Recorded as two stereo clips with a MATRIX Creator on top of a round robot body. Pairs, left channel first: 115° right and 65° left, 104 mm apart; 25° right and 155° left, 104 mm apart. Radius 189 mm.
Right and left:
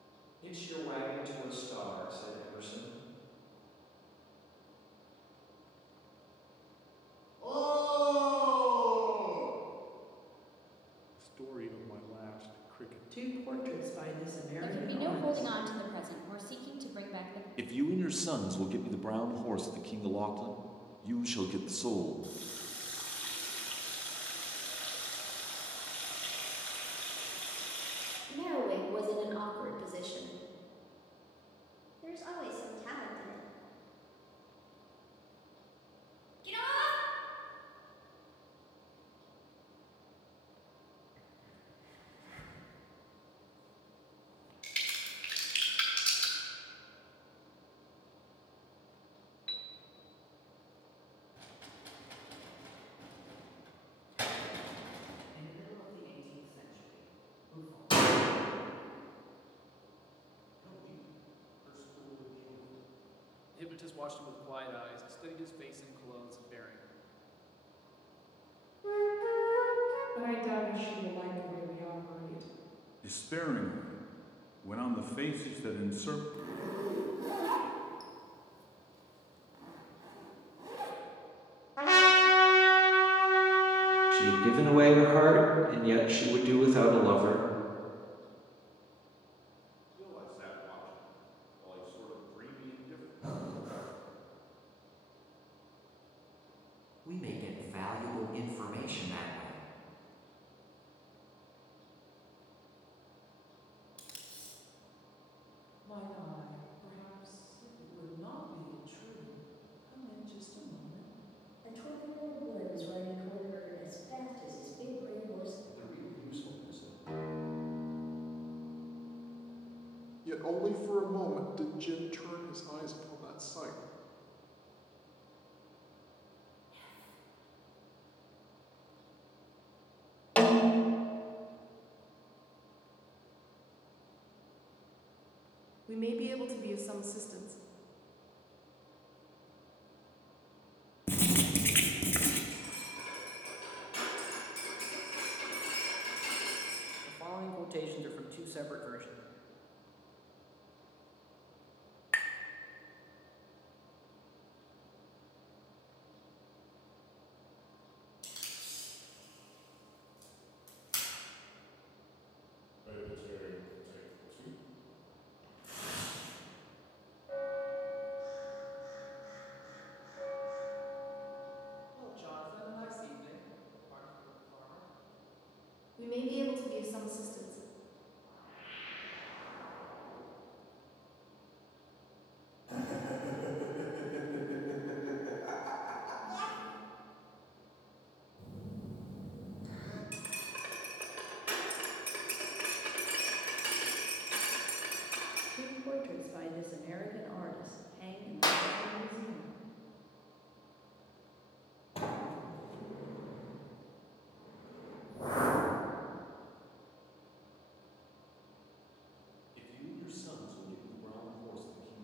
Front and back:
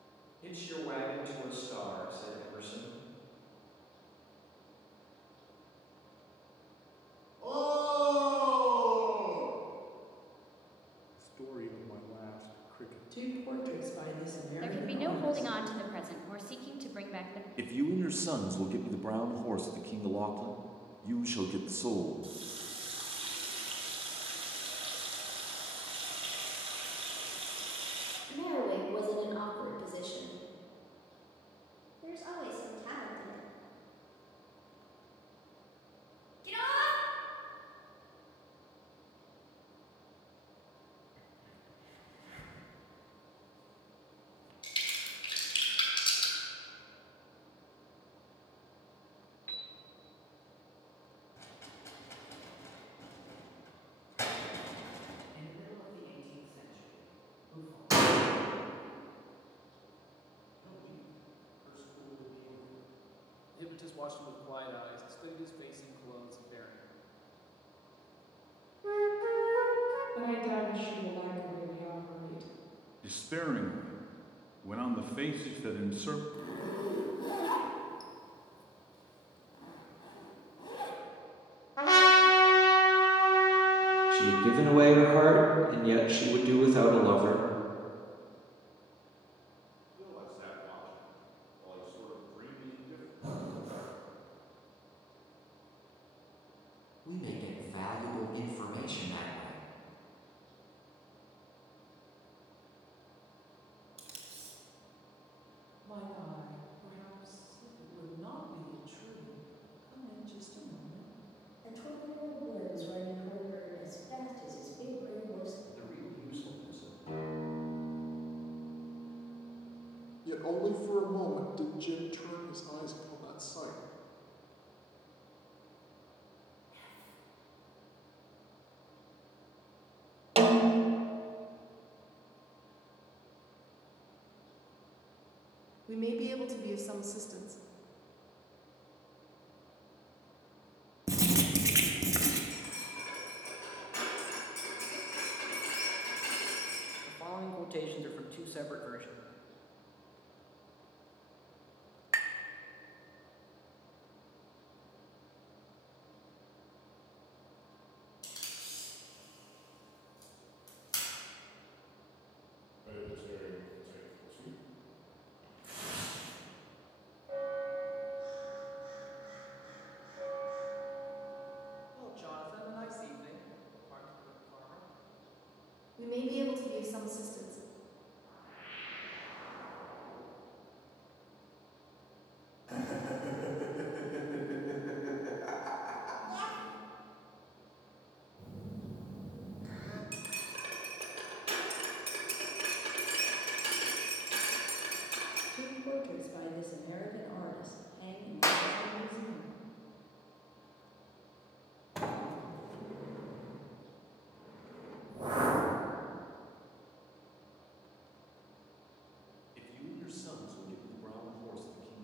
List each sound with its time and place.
0.4 s a man speaking: 90° right, 1.9 m
7.4 s a shout: 150° right, 2 m
11.2 s a man speaking: 30° right, 1.0 m
13.1 s a woman speaking: 40° right, 1.8 m
14.6 s a woman speaking: 80° left, 1.0 m
17.6 s a man speaking: 145° left, 0.8 m
22.2 s a running tap: 170° left, 1.2 m
28.3 s a woman speaking: 15° right, 1.3 m
32.0 s a woman speaking: 165° left, 1.4 m
36.4 s a shout: 80° right, 2.5 m
41.2 s a crack: 135° left, 0.9 m
44.6 s a crack: 35° right, 1.7 m
49.5 s a piano: 50° right, 1.0 m
51.4 s a rattle: 10° left, 1.4 m
55.3 s a man speaking: 160° right, 2 m
57.9 s a door slam: 145° right, 2 m
60.6 s a man speaking: 60° right, 2.5 m
63.5 s a man speaking: 25° right, 1.0 m
68.8 s a flute: 155° right, 1.0 m
70.2 s a woman speaking: 45° right, 2.5 m
73.0 s a man speaking: 145° right, 0.8 m
76.3 s a zipper: 15° left, 1.0 m
81.8 s a trumpet: 60° right, 1.3 m
84.1 s a man speaking: 140° left, 1.1 m
90.0 s a man speaking: 175° right, 1.5 m
93.2 s breathing: 150° left, 0.9 m
97.0 s a man speaking: straight ahead, 1.5 m
104.0 s tape being pulled: 170° left, 1.1 m
105.8 s a woman speaking: 155° right, 2.0 m
111.6 s a woman speaking: 80° right, 3 m
115.7 s a man speaking: 95° right, 2.5 m
117.1 s a guitar: 20° right, 1.6 m
120.2 s a woman speaking: 35° right, 1.2 m
126.7 s whispering: 85° right, 2 m
130.4 s a snare drum: 170° left, 0.7 m
135.9 s a woman speaking: 125° left, 1.0 m
141.1 s writing: 170° right, 0.9 m
142.5 s cutlery clinking: 90° right, 2.5 m
147.1 s a man speaking: 30° left, 1.0 m
152.1 s tapping: 170° right, 0.7 m
158.2 s tape being pulled: 70° right, 2.5 m
162.8 s tearing paper: 155° right, 3 m
167.3 s a bell: 165° right, 2.5 m
171.9 s a woman speaking: 110° right, 2 m
176.0 s a woman speaking: 155° right, 2.5 m
178.2 s a whoosh: 100° right, 1.4 m
182.7 s laughter: 105° right, 3 m
186.2 s a child speaking: 165° right, 1.8 m
188.4 s a phone buzzing: 125° right, 1.6 m
190.1 s cutlery clinking: 140° left, 1.3 m
195.5 s a woman speaking: 5° right, 1.1 m
198.4 s a clap: 75° right, 1.0 m
201.9 s a sliding door: 115° right, 1.3 m
205.1 s a whoosh: 160° right, 1.2 m
209.6 s a man speaking: 115° right, 2.0 m